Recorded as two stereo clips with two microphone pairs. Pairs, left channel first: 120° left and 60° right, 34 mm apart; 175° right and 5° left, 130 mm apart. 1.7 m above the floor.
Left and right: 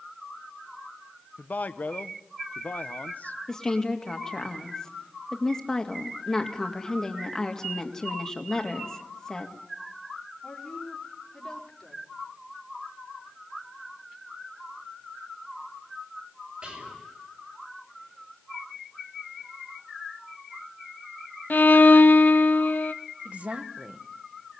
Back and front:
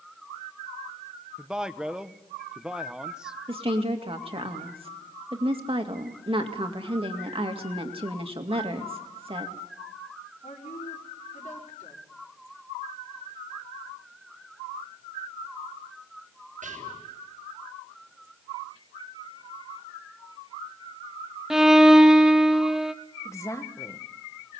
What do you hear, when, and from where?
1.4 s a man speaking: 85° left, 1.0 m
3.5 s a woman speaking: 50° left, 2 m
10.4 s a woman speaking: 165° right, 5 m
16.6 s whispering: 5° right, 8 m
21.5 s a violin: 90° left, 0.8 m
23.2 s a woman speaking: 110° right, 1.3 m